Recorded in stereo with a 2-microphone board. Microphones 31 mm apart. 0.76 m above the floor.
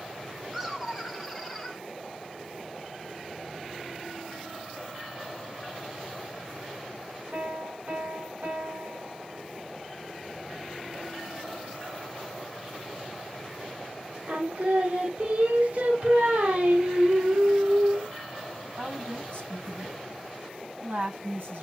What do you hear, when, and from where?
0.5 s laughter: 5° right (ahead or behind), 2.5 m; by 1.8 s centre (ahead or behind), 1.8 m
7.3 s a piano: 65° right (ahead or behind), 3.5 m
14.3 s singing: 50° right (ahead or behind), 2 m
18.8 s a woman speaking: 70° right (ahead or behind), 5.5 m